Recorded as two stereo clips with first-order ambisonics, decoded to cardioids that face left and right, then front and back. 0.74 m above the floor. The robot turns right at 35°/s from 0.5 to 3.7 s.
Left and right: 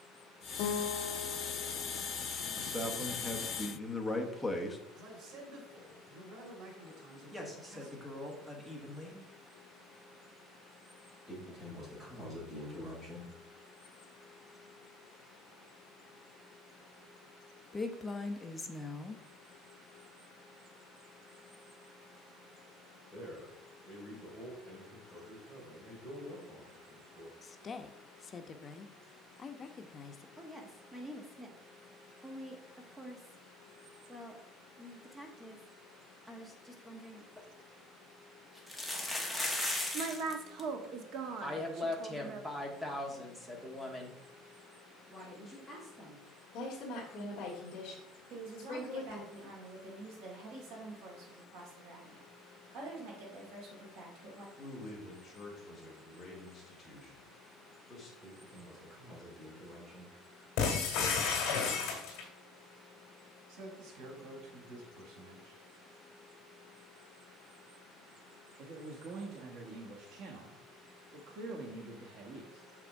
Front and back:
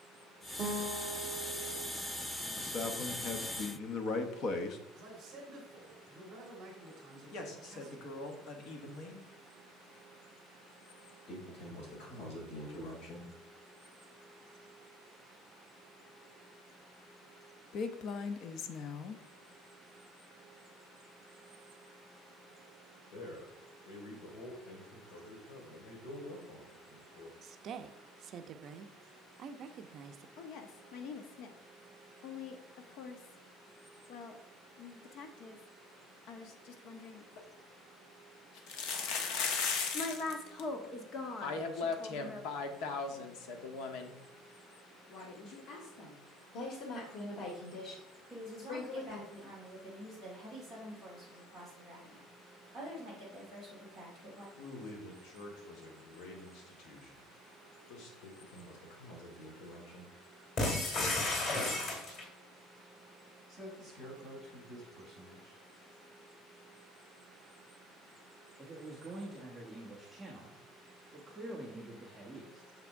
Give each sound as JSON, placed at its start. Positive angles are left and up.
{"t": 0.6, "sound": "a guitar", "azimuth_deg": 115, "distance_m": 1.0}
{"t": 2.6, "sound": "a man speaking", "azimuth_deg": -35, "distance_m": 0.8}
{"t": 5.0, "sound": "a man speaking", "azimuth_deg": -120, "distance_m": 2.5}
{"t": 7.3, "sound": "a man speaking", "azimuth_deg": -15, "distance_m": 1.6}
{"t": 11.3, "sound": "a man speaking", "azimuth_deg": -15, "distance_m": 4.5}
{"t": 17.7, "sound": "a woman speaking", "azimuth_deg": 15, "distance_m": 0.6}
{"t": 23.1, "sound": "a man speaking", "azimuth_deg": -10, "distance_m": 3.0}
{"t": 27.4, "sound": "a woman speaking", "azimuth_deg": 150, "distance_m": 0.5}
{"t": 30.4, "sound": "a woman speaking", "azimuth_deg": -10, "distance_m": 1.1}
{"t": 37.4, "sound": "crumpling", "azimuth_deg": 0, "distance_m": 1.1}
{"t": 39.9, "sound": "a woman speaking", "azimuth_deg": -55, "distance_m": 1.1}
{"t": 41.4, "sound": "a woman speaking", "azimuth_deg": -5, "distance_m": 1.3}
{"t": 45.1, "sound": "a woman speaking", "azimuth_deg": -5, "distance_m": 2.0}
{"t": 46.5, "sound": "a woman speaking", "azimuth_deg": 40, "distance_m": 2.0}
{"t": 48.3, "sound": "a woman speaking", "azimuth_deg": -70, "distance_m": 3.5}
{"t": 54.6, "sound": "a man speaking", "azimuth_deg": 15, "distance_m": 2.5}
{"t": 58.2, "sound": "a man speaking", "azimuth_deg": -10, "distance_m": 2.0}
{"t": 60.6, "sound": "breaking glass", "azimuth_deg": 55, "distance_m": 2.5}
{"t": 63.5, "sound": "a man speaking", "azimuth_deg": -80, "distance_m": 4.5}
{"t": 68.6, "sound": "a man speaking", "azimuth_deg": -95, "distance_m": 1.2}